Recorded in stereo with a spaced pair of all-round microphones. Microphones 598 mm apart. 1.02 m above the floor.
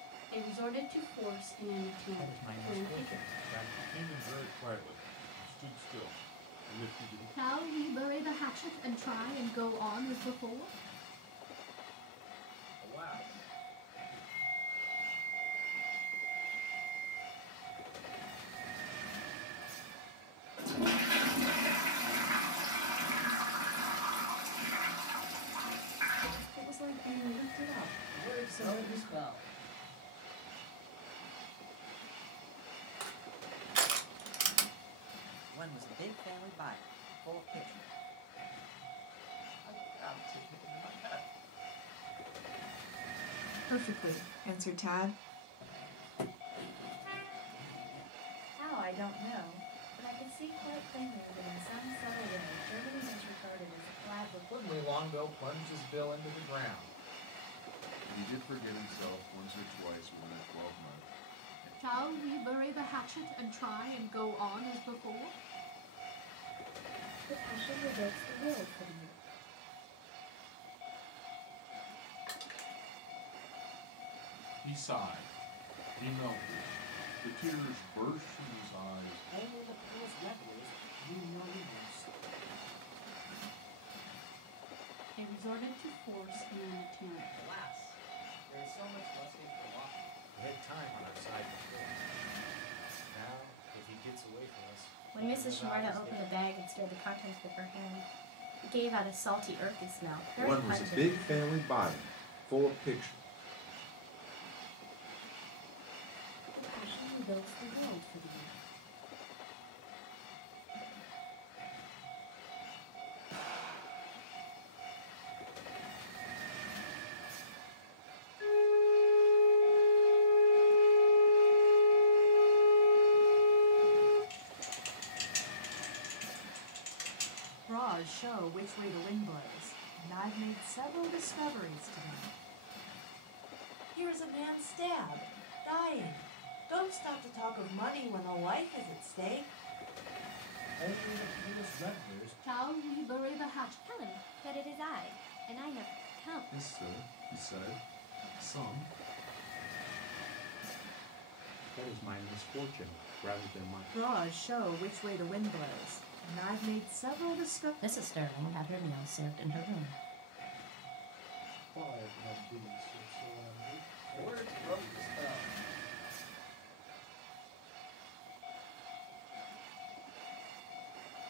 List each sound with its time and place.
0.3 s a woman speaking: 60° left (ahead or behind), 1.3 m
2.2 s a man speaking: 65° left (ahead or behind), 0.5 m
3.8 s a man speaking: 5° right (ahead or behind), 1.1 m
7.4 s a woman speaking: 20° left (ahead or behind), 1.7 m
12.8 s a man speaking: 60° left (ahead or behind), 0.7 m
14.3 s a flute: 15° left (ahead or behind), 0.7 m
20.6 s a toilet flushing: 5° right (ahead or behind), 0.8 m
26.6 s a woman speaking: 60° left (ahead or behind), 1.3 m
28.1 s a man speaking: 70° left (ahead or behind), 1.5 m
33.0 s crushing: 65° right (ahead or behind), 0.7 m
35.5 s a man speaking: 45° right (ahead or behind), 0.6 m
39.6 s a man speaking: 55° left (ahead or behind), 0.8 m
43.7 s a woman speaking: 30° left (ahead or behind), 0.5 m
45.6 s cutlery clinking: 60° left (ahead or behind), 0.6 m
47.0 s a trumpet: 60° left (ahead or behind), 1.2 m
48.6 s a woman speaking: 30° left (ahead or behind), 1.6 m
54.5 s a man speaking: 85° left, 1.6 m
58.1 s a man speaking: 45° left (ahead or behind), 0.5 m
61.8 s a woman speaking: 30° right (ahead or behind), 0.6 m
67.3 s a woman speaking: 50° right (ahead or behind), 1.0 m
72.3 s crushing: 35° left (ahead or behind), 1.1 m
74.6 s a man speaking: 45° left (ahead or behind), 0.9 m
79.3 s a man speaking: 35° left (ahead or behind), 1.0 m
85.2 s a woman speaking: 45° left (ahead or behind), 0.8 m
87.4 s a man speaking: 30° left (ahead or behind), 1.4 m
90.4 s a man speaking: 55° right (ahead or behind), 0.9 m
95.1 s a woman speaking: 30° right (ahead or behind), 0.7 m
100.4 s a man speaking: centre (ahead or behind), 0.7 m
106.6 s a woman speaking: 45° left (ahead or behind), 0.9 m
113.3 s an explosion: 50° right (ahead or behind), 0.7 m
118.4 s a flute: 45° left (ahead or behind), 1.2 m
124.3 s typing on a keyboard: 60° left (ahead or behind), 1.0 m
127.7 s a woman speaking: 40° right (ahead or behind), 0.5 m
134.0 s a woman speaking: 45° left (ahead or behind), 0.9 m
140.8 s a man speaking: 50° left (ahead or behind), 1.4 m
142.4 s a woman speaking: 45° left (ahead or behind), 1.5 m
143.8 s a woman speaking: centre (ahead or behind), 0.5 m
146.5 s a man speaking: 35° left (ahead or behind), 0.9 m
151.8 s a man speaking: 5° left (ahead or behind), 0.8 m
153.9 s a woman speaking: 20° right (ahead or behind), 0.5 m
157.8 s a woman speaking: 45° right (ahead or behind), 0.5 m
161.8 s a man speaking: 15° right (ahead or behind), 1.1 m
164.1 s a man speaking: 70° left (ahead or behind), 1.5 m